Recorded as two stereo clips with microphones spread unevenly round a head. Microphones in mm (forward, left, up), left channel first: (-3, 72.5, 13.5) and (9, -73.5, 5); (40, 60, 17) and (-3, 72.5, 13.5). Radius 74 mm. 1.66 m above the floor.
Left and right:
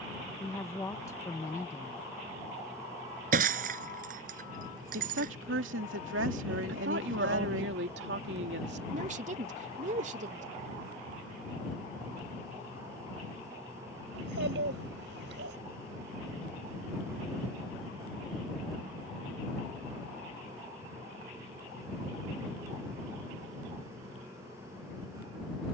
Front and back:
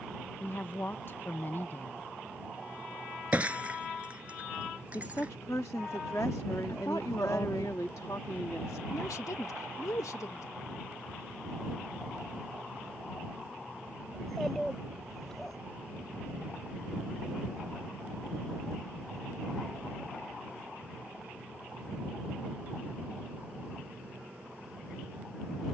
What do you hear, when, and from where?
0.4 s a woman speaking: 25° left
3.3 s breaking glass: 115° right
4.9 s a woman speaking: 85° right
6.7 s a woman speaking: 70° right
8.9 s a woman speaking: 40° right
14.1 s a child speaking: 100° right